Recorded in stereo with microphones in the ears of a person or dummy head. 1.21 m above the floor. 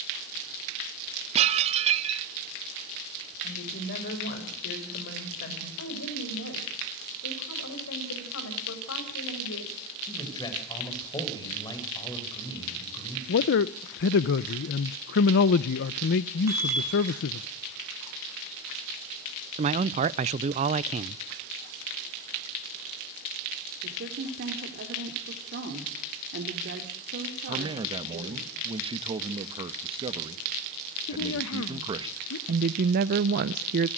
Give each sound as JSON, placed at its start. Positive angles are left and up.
{"t": 1.4, "sound": "dishes clattering", "side_deg": -35, "distance_m": 1.2}
{"t": 3.4, "sound": "a woman speaking", "side_deg": 50, "distance_m": 6.5}
{"t": 5.8, "sound": "a woman speaking", "side_deg": 80, "distance_m": 5.5}
{"t": 10.0, "sound": "a man speaking", "side_deg": 25, "distance_m": 6.5}
{"t": 13.3, "sound": "a man speaking", "side_deg": 60, "distance_m": 0.5}
{"t": 16.5, "sound": "a bicycle bell", "side_deg": -15, "distance_m": 9.0}
{"t": 19.6, "sound": "a man speaking", "side_deg": -35, "distance_m": 0.6}
{"t": 23.8, "sound": "a woman speaking", "side_deg": -60, "distance_m": 3.5}
{"t": 27.5, "sound": "a man speaking", "side_deg": -25, "distance_m": 1.1}
{"t": 31.1, "sound": "a woman speaking", "side_deg": 65, "distance_m": 1.0}
{"t": 32.5, "sound": "a woman speaking", "side_deg": -55, "distance_m": 0.7}